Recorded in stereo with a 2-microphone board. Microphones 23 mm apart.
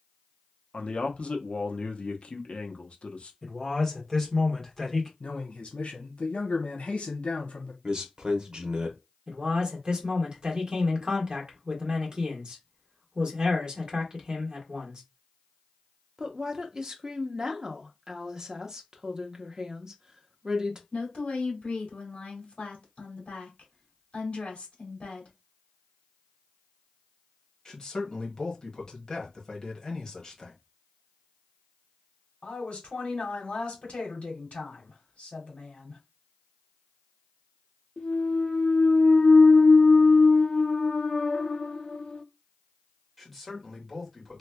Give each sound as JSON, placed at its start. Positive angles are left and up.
{"t": 0.7, "sound": "a man speaking", "side_deg": 55, "distance_m": 0.8}
{"t": 3.4, "sound": "a man speaking", "side_deg": 10, "distance_m": 1.5}
{"t": 5.2, "sound": "a man speaking", "side_deg": 65, "distance_m": 0.9}
{"t": 7.8, "sound": "a man speaking", "side_deg": -40, "distance_m": 1.2}
{"t": 9.3, "sound": "a man speaking", "side_deg": -35, "distance_m": 1.4}
{"t": 16.2, "sound": "a woman speaking", "side_deg": -30, "distance_m": 0.8}
{"t": 20.9, "sound": "a woman speaking", "side_deg": 55, "distance_m": 2.0}
{"t": 27.6, "sound": "a man speaking", "side_deg": 30, "distance_m": 1.4}
{"t": 32.4, "sound": "a woman speaking", "side_deg": 55, "distance_m": 1.9}
{"t": 38.0, "sound": "a clunk", "side_deg": 45, "distance_m": 1.1}
{"t": 43.2, "sound": "a man speaking", "side_deg": -5, "distance_m": 2.0}